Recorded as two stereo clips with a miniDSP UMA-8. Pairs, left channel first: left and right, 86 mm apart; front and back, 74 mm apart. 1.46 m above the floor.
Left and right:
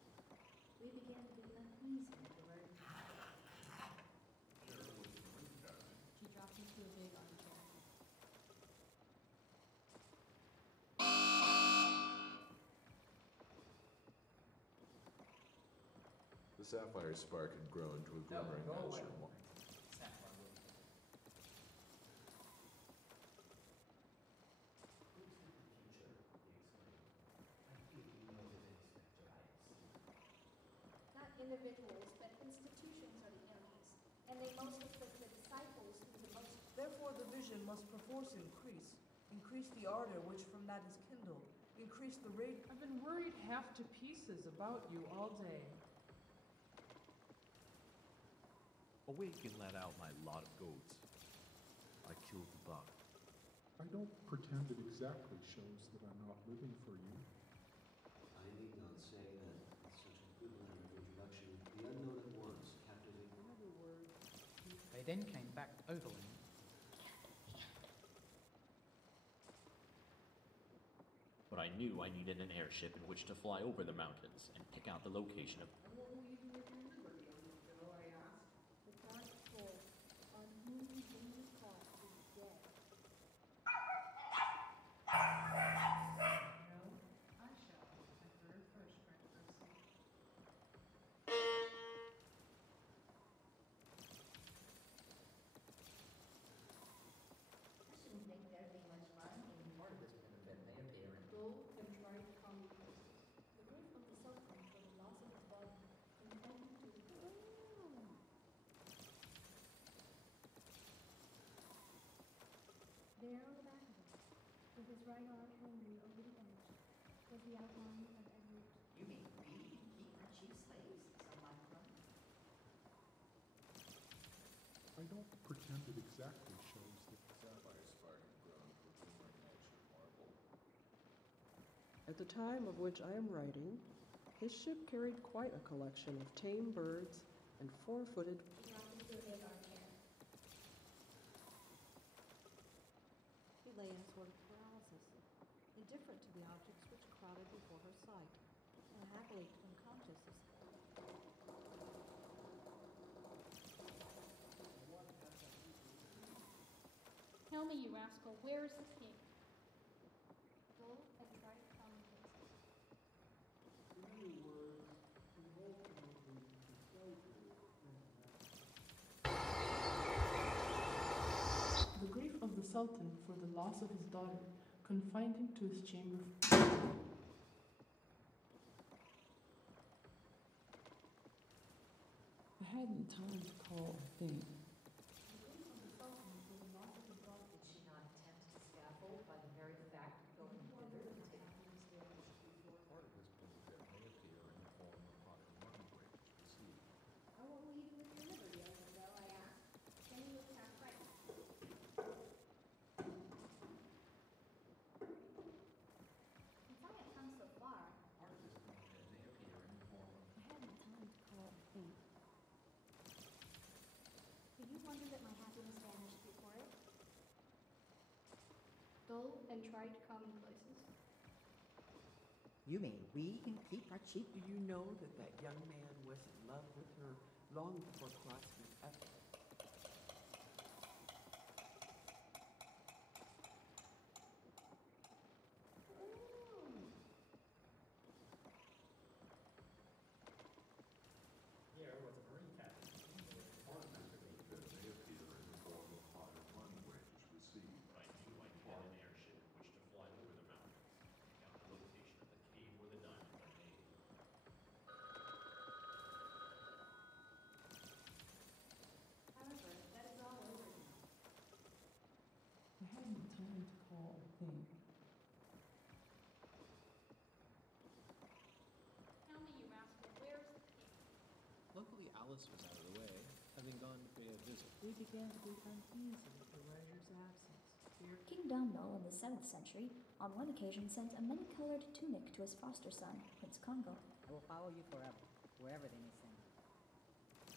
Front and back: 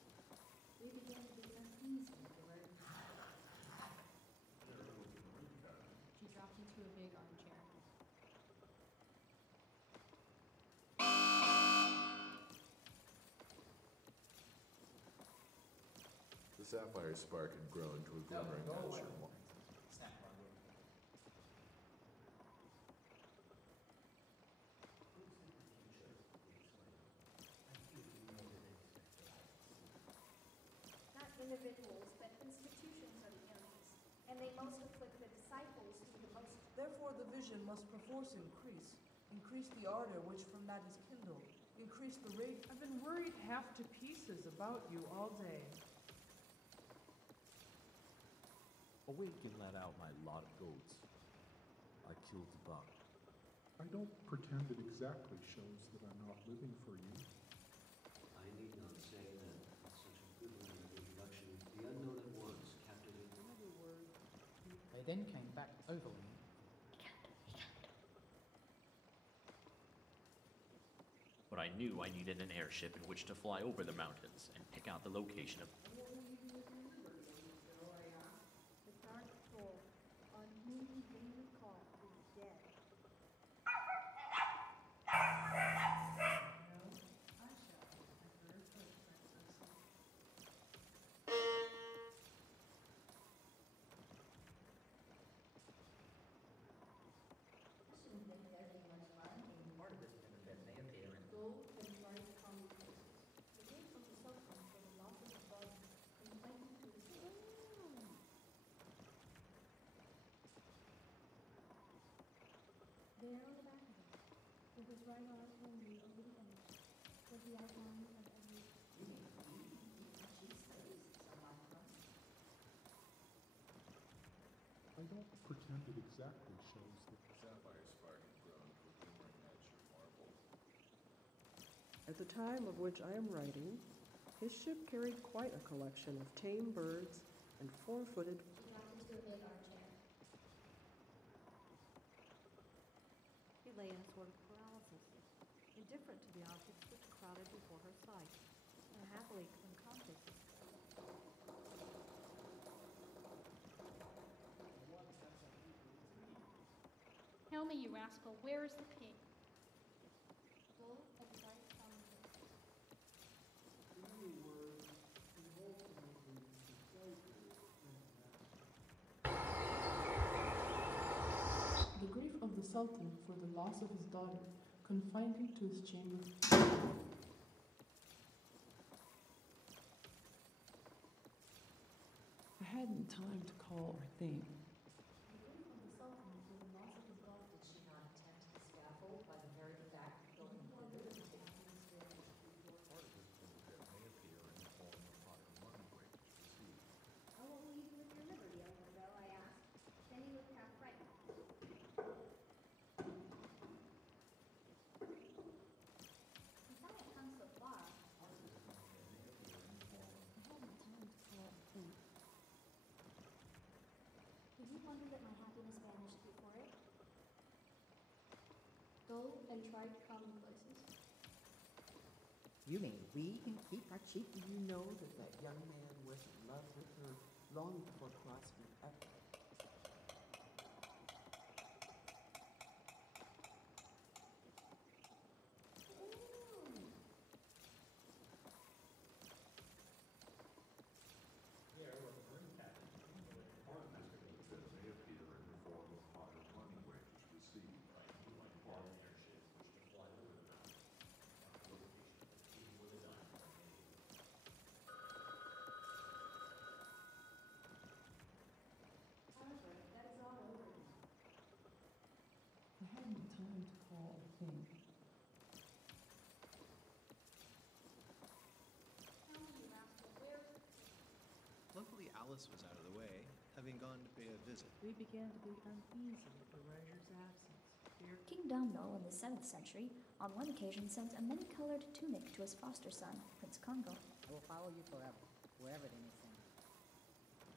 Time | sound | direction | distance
0.8 | a woman speaking | 40° right | 3.5 m
2.8 | a zipper | 5° right | 2.5 m
4.6 | a man speaking | 10° right | 5 m
6.2 | a woman speaking | 115° left | 1.9 m
11.0 | an alarm | 65° right | 1.5 m
16.6 | a man speaking | 135° left | 0.9 m
18.3 | a man speaking | 30° right | 5 m
25.1 | a man speaking | 45° right | 4 m
31.1 | a woman speaking | 55° right | 3.5 m
36.8 | a woman speaking | 140° left | 1.1 m
42.7 | a woman speaking | 55° right | 1.1 m
49.1 | a man speaking | 5° left | 0.6 m
53.8 | a man speaking | 55° right | 1.3 m
58.4 | a man speaking | 80° left | 4.5 m
63.4 | a man speaking | 70° left | 1.0 m
64.9 | a man speaking | 10° left | 0.9 m
66.9 | whispering | 90° right | 2.5 m
71.5 | a man speaking | 90° left | 0.8 m
75.8 | a woman speaking | 20° right | 3 m
78.9 | a woman speaking | 75° right | 1.4 m
83.7 | a dog barking | 100° left | 3.5 m
85.1 | a dog barking | 85° right | 2.5 m
86.6 | a woman speaking | 15° right | 7 m
91.3 | a violin | 145° left | 0.8 m
97.9 | a woman speaking | straight ahead | 6.5 m
99.8 | a man speaking | 60° right | 5 m
101.3 | a woman speaking | 55° left | 4.5 m
103.5 | a woman speaking | 75° right | 3.5 m
107.1 | a cat meowing | 55° right | 1.1 m
113.2 | a woman speaking | 25° right | 1.0 m
118.9 | a man speaking | 15° left | 6.5 m
125.0 | a man speaking | 5° right | 0.8 m
127.3 | a man speaking | 70° right | 2.5 m
132.1 | a woman speaking | 130° left | 0.6 m
138.5 | a woman speaking | 20° right | 9.5 m
143.7 | a woman speaking | 110° right | 1.0 m
150.5 | tapping | 90° left | 9 m
154.8 | a man speaking | 40° right | 4 m
157.5 | a woman speaking | 90° right | 1.1 m
160.8 | a woman speaking | 140° right | 0.9 m
163.9 | a man speaking | 75° left | 3 m
169.2 | a bird | 160° left | 1.2 m
171.9 | a woman speaking | 20° left | 1.9 m
176.4 | a door slam | 35° left | 0.9 m
182.6 | a woman speaking | 80° right | 0.8 m
185.3 | a woman speaking | 15° right | 6.5 m
187.5 | a woman speaking | 20° right | 9 m
190.4 | a woman speaking | 40° right | 6 m
192.9 | a man speaking | 115° left | 1.6 m
197.4 | a woman speaking | 55° right | 3 m
201.3 | knocking | 35° right | 4 m
206.7 | a woman speaking | 40° right | 3 m
208.2 | a man speaking | 5° left | 8.5 m
210.4 | a woman speaking | 20° right | 1.0 m
214.6 | a woman speaking | 15° left | 2 m
219.1 | a woman speaking | 15° right | 2.5 m
222.7 | a man speaking | 40° left | 0.6 m
224.3 | a woman speaking | 15° right | 1.1 m
229.0 | cutlery clinking | 85° right | 2.5 m
235.9 | a cat meowing | 20° right | 3 m
241.7 | a man speaking | 35° right | 5 m
243.7 | a man speaking | 40° right | 6 m
247.9 | a man speaking | 15° left | 7 m
254.9 | a phone ringing | 55° right | 1.5 m
259.4 | a woman speaking | 10° left | 8.5 m
262.8 | a woman speaking | 120° left | 1.6 m
269.3 | a woman speaking | 5° right | 4.5 m
271.7 | a man speaking | 90° right | 0.6 m
274.8 | a woman speaking | 70° left | 1.2 m
278.3 | a woman speaking | 95° left | 1.1 m
284.3 | a man speaking | 140° left | 0.5 m